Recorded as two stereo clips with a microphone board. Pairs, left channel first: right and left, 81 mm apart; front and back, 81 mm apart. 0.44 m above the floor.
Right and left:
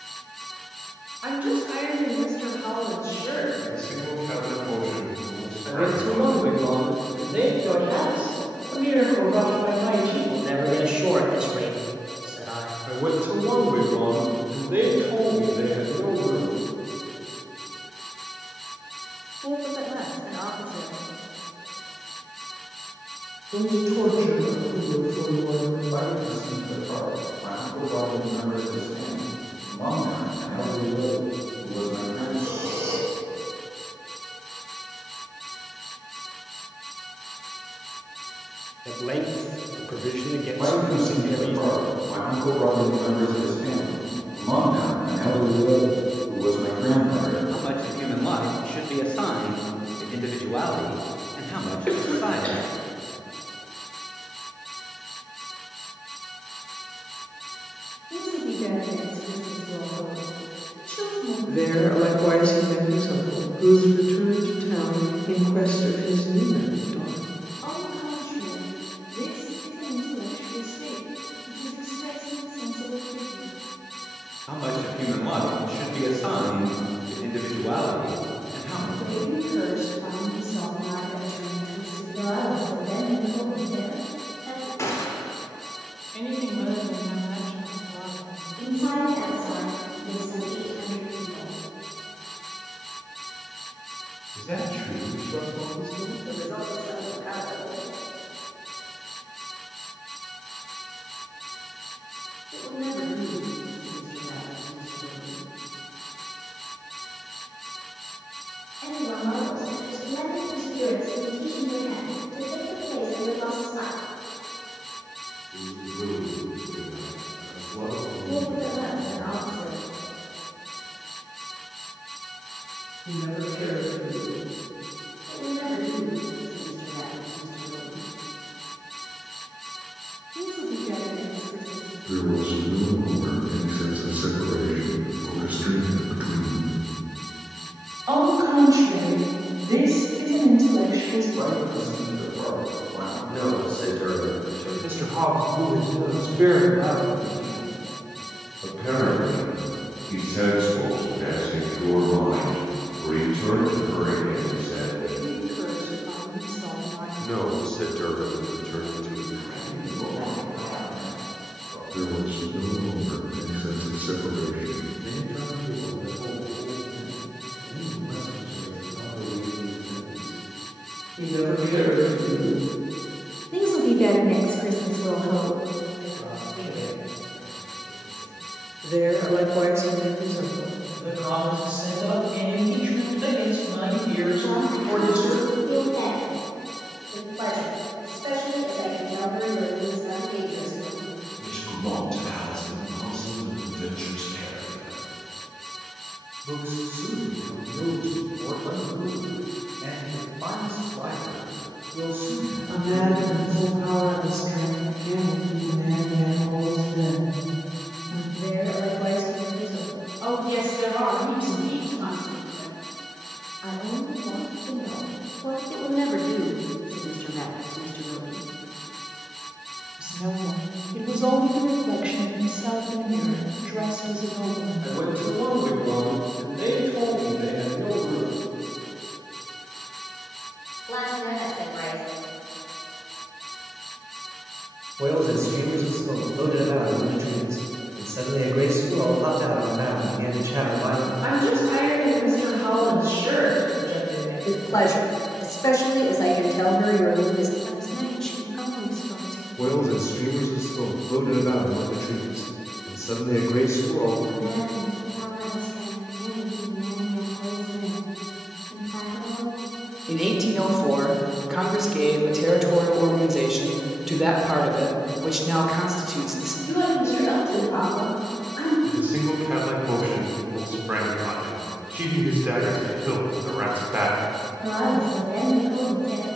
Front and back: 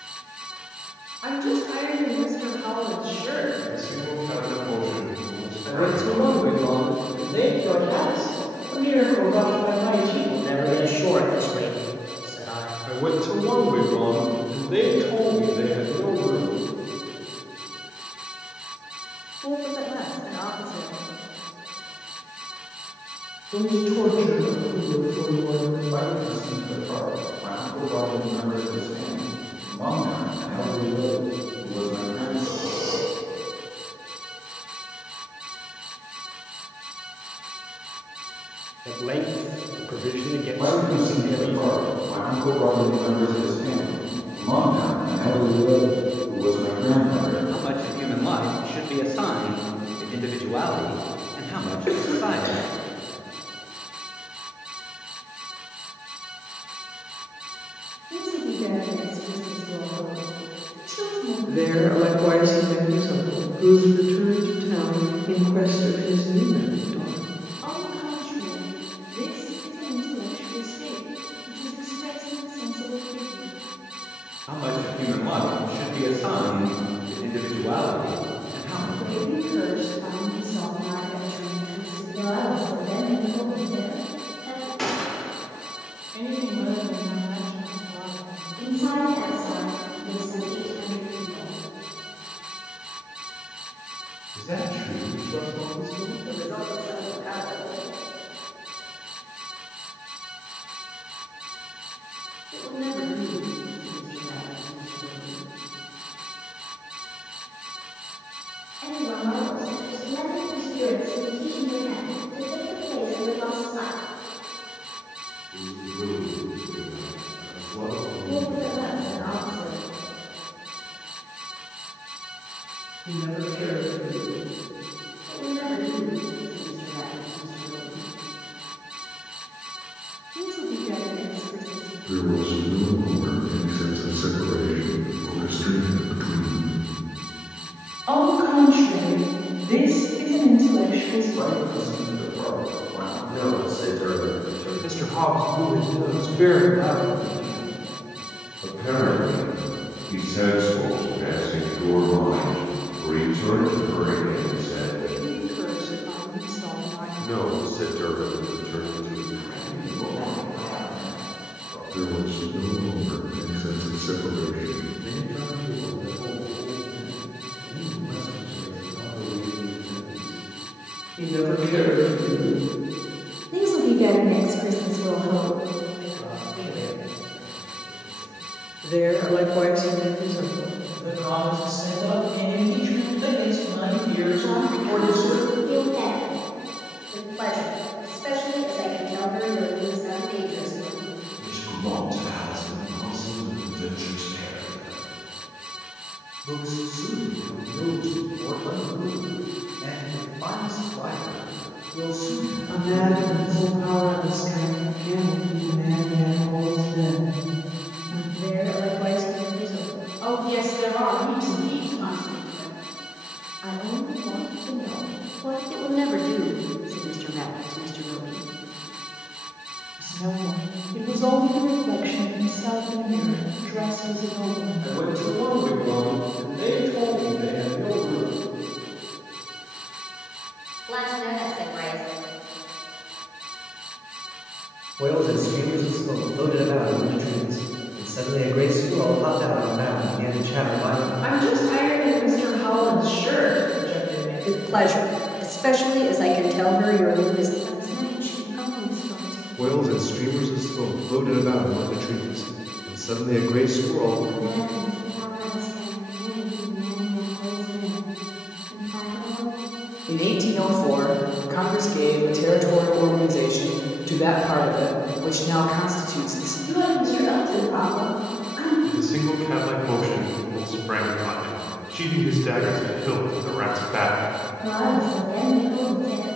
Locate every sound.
1.2 s a woman speaking: 150° left, 1.8 m; by 3.5 s 95° right, 1.4 m
3.6 s a man speaking: 170° right, 2 m
5.7 s a man speaking: 25° left, 1.3 m
7.6 s a woman speaking: 25° left, 1.6 m
10.3 s a man speaking: 20° left, 1.0 m
12.9 s a man speaking: 100° left, 1.1 m
19.4 s a woman speaking: 35° left, 0.8 m
23.5 s a woman speaking: 65° left, 1.8 m
25.9 s a man speaking: 120° right, 2.5 m
32.4 s breathing: 145° left, 1.4 m
38.9 s a man speaking: 165° right, 0.7 m
40.6 s a man speaking: 160° left, 2.5 m
47.5 s a man speaking: 45° right, 0.7 m
51.9 s a cough: 25° right, 1.0 m
58.1 s a woman speaking: 160° right, 1.4 m
61.5 s a woman speaking: 145° right, 0.9 m
67.6 s a woman speaking: 95° right, 0.9 m
74.5 s a man speaking: straight behind, 1.3 m
79.0 s a woman speaking: 55° right, 1.9 m
82.2 s a woman speaking: 20° right, 2.5 m
84.8 s a gunshot: 85° right, 0.7 m
86.1 s a woman speaking: 170° right, 0.9 m
88.6 s a woman speaking: 155° right, 2.5 m
94.3 s a man speaking: 20° right, 1.2 m
96.2 s a woman speaking: 30° right, 1.2 m
102.5 s a woman speaking: 55° right, 1.3 m
108.8 s a woman speaking: 65° right, 1.9 m
115.5 s a man speaking: 170° left, 1.4 m
118.3 s a woman speaking: 20° right, 1.2 m
123.0 s a woman speaking: 130° right, 2.5 m
125.3 s a woman speaking: 110° left, 1.6 m
130.3 s a woman speaking: 80° left, 0.9 m
132.1 s a man speaking: 140° left, 1.5 m
138.1 s a woman speaking: 125° left, 1.9 m
141.4 s a man speaking: 55° left, 2.5 m
143.3 s a man speaking: 20° right, 1.8 m
144.8 s a woman speaking: 70° left, 0.8 m
148.6 s a man speaking: 15° right, 1.7 m
155.0 s a woman speaking: 95° left, 1.0 m
157.2 s a man speaking: 20° right, 0.8 m
159.3 s a man speaking: 35° left, 1.8 m
161.9 s a man speaking: 145° left, 1.0 m
165.0 s a man speaking: 135° left, 1.5 m
171.2 s a woman speaking: 85° left, 1.9 m
173.5 s a woman speaking: 160° right, 1.1 m
176.0 s a man speaking: 100° left, 1.3 m
178.8 s a woman speaking: 70° left, 1.0 m
180.9 s a man speaking: 160° left, 2.0 m
184.4 s a woman speaking: 120° right, 1.5 m
187.1 s a woman speaking: 100° left, 1.8 m
191.4 s a man speaking: 170° right, 2 m
196.4 s a man speaking: 35° left, 1.7 m
202.7 s a woman speaking: 60° left, 2 m
208.3 s a woman speaking: 75° right, 1.2 m
210.2 s a woman speaking: 25° left, 2 m
213.6 s a woman speaking: 95° right, 1.2 m
215.7 s a woman speaking: 95° right, 0.8 m
220.0 s a woman speaking: 150° left, 0.9 m
224.8 s a man speaking: 145° left, 1.9 m
230.9 s a woman speaking: 95° right, 1.7 m
235.0 s a man speaking: 130° left, 1.3 m
241.2 s a woman speaking: 75° left, 1.4 m
244.4 s a woman speaking: 85° right, 0.9 m
247.6 s a woman speaking: 15° right, 0.8 m
249.6 s a man speaking: 100° right, 0.8 m
254.3 s a woman speaking: 150° right, 1.5 m
260.1 s a man speaking: 5° left, 0.9 m
266.6 s a woman speaking: 40° right, 2.5 m
268.9 s a man speaking: 105° left, 1.1 m
274.6 s a woman speaking: 30° left, 2 m